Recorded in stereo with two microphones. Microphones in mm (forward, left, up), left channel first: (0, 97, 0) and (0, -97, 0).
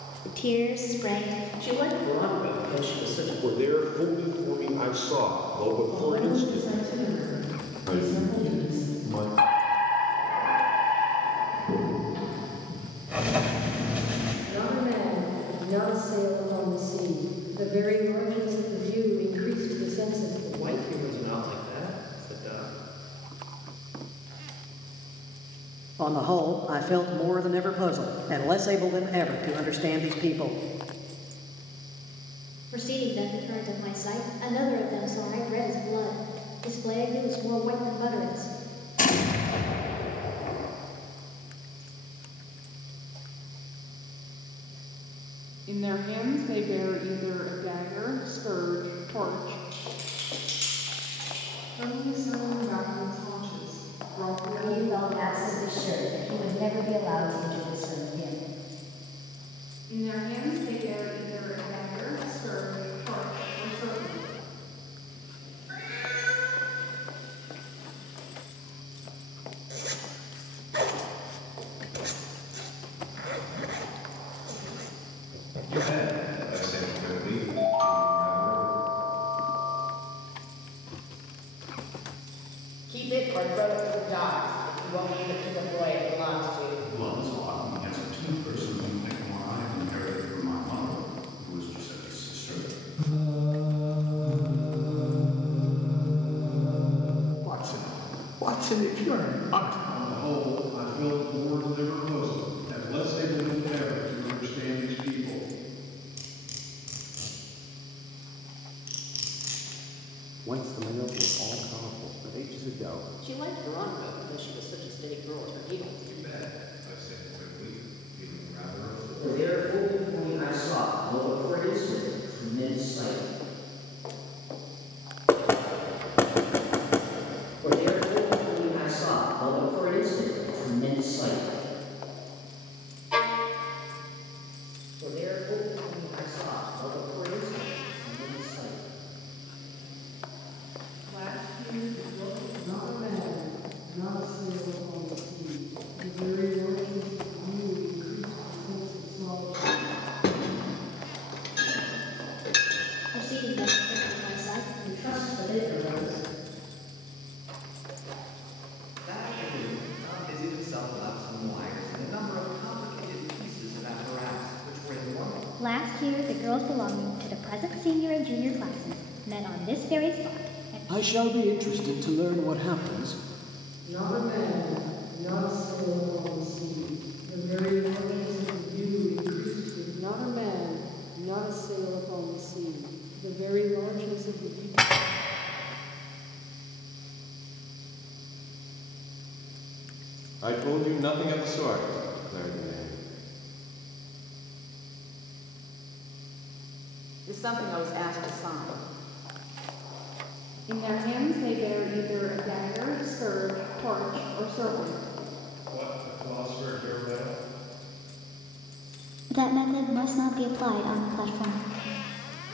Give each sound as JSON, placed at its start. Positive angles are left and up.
{"t": 0.2, "sound": "a woman speaking", "side_deg": 45, "distance_m": 1.0}
{"t": 1.6, "sound": "a woman speaking", "side_deg": 60, "distance_m": 1.9}
{"t": 3.4, "sound": "a man speaking", "side_deg": -35, "distance_m": 1.2}
{"t": 5.9, "sound": "a woman speaking", "side_deg": 25, "distance_m": 3.5}
{"t": 7.9, "sound": "a man speaking", "side_deg": 20, "distance_m": 1.1}
{"t": 9.4, "sound": "a fire alarm", "side_deg": 65, "distance_m": 4.5}
{"t": 11.5, "sound": "a crack", "side_deg": -45, "distance_m": 3.0}
{"t": 13.1, "sound": "writing", "side_deg": -5, "distance_m": 1.2}
{"t": 14.5, "sound": "a woman speaking", "side_deg": -60, "distance_m": 1.8}
{"t": 20.4, "sound": "a man speaking", "side_deg": -50, "distance_m": 1.4}
{"t": 26.0, "sound": "a man speaking", "side_deg": -15, "distance_m": 0.6}
{"t": 32.7, "sound": "a woman speaking", "side_deg": 45, "distance_m": 1.4}
{"t": 39.0, "sound": "an explosion", "side_deg": 45, "distance_m": 0.7}
{"t": 45.7, "sound": "a woman speaking", "side_deg": -25, "distance_m": 0.9}
{"t": 49.7, "sound": "typing on a keyboard", "side_deg": -70, "distance_m": 3.5}
{"t": 51.8, "sound": "a woman speaking", "side_deg": 35, "distance_m": 4.0}
{"t": 54.5, "sound": "a woman speaking", "side_deg": -10, "distance_m": 3.0}
{"t": 59.9, "sound": "a woman speaking", "side_deg": 25, "distance_m": 4.5}
{"t": 65.7, "sound": "a cat meowing", "side_deg": -15, "distance_m": 3.0}
{"t": 69.7, "sound": "a zipper", "side_deg": -65, "distance_m": 0.6}
{"t": 75.7, "sound": "a man speaking", "side_deg": 65, "distance_m": 3.0}
{"t": 77.6, "sound": "a chime", "side_deg": -30, "distance_m": 0.7}
{"t": 82.9, "sound": "a woman speaking", "side_deg": 20, "distance_m": 2.5}
{"t": 86.8, "sound": "a man speaking", "side_deg": 35, "distance_m": 3.5}
{"t": 93.0, "sound": "singing", "side_deg": 5, "distance_m": 0.8}
{"t": 97.5, "sound": "a man speaking", "side_deg": 30, "distance_m": 1.1}
{"t": 99.9, "sound": "a man speaking", "side_deg": -40, "distance_m": 4.0}
{"t": 106.2, "sound": "cutlery clinking", "side_deg": -10, "distance_m": 1.1}
{"t": 110.5, "sound": "a man speaking", "side_deg": -20, "distance_m": 0.7}
{"t": 113.2, "sound": "a woman speaking", "side_deg": 25, "distance_m": 1.4}
{"t": 116.0, "sound": "a man speaking", "side_deg": -70, "distance_m": 4.5}
{"t": 119.2, "sound": "a man speaking", "side_deg": 75, "distance_m": 3.0}
{"t": 125.3, "sound": "knocking", "side_deg": 10, "distance_m": 0.5}
{"t": 127.6, "sound": "a man speaking", "side_deg": 35, "distance_m": 2.5}
{"t": 133.1, "sound": "a violin", "side_deg": -5, "distance_m": 1.2}
{"t": 135.0, "sound": "a man speaking", "side_deg": -45, "distance_m": 1.6}
{"t": 141.1, "sound": "a woman speaking", "side_deg": -40, "distance_m": 3.5}
{"t": 142.6, "sound": "a woman speaking", "side_deg": -15, "distance_m": 3.5}
{"t": 149.5, "sound": "a clink", "side_deg": 60, "distance_m": 0.7}
{"t": 153.1, "sound": "a woman speaking", "side_deg": 20, "distance_m": 1.2}
{"t": 154.8, "sound": "a woman speaking", "side_deg": 65, "distance_m": 2.5}
{"t": 159.1, "sound": "a man speaking", "side_deg": -60, "distance_m": 2.5}
{"t": 165.6, "sound": "a woman speaking", "side_deg": -10, "distance_m": 0.7}
{"t": 170.9, "sound": "a man speaking", "side_deg": -20, "distance_m": 0.7}
{"t": 173.8, "sound": "a woman speaking", "side_deg": -60, "distance_m": 3.5}
{"t": 179.9, "sound": "a woman speaking", "side_deg": -35, "distance_m": 0.8}
{"t": 184.8, "sound": "dishes clattering", "side_deg": 0, "distance_m": 0.7}
{"t": 190.4, "sound": "a man speaking", "side_deg": 20, "distance_m": 1.0}
{"t": 197.3, "sound": "a woman speaking", "side_deg": -20, "distance_m": 1.1}
{"t": 200.7, "sound": "a woman speaking", "side_deg": -25, "distance_m": 0.9}
{"t": 205.7, "sound": "a man speaking", "side_deg": -60, "distance_m": 1.9}
{"t": 209.3, "sound": "a woman speaking", "side_deg": -25, "distance_m": 0.8}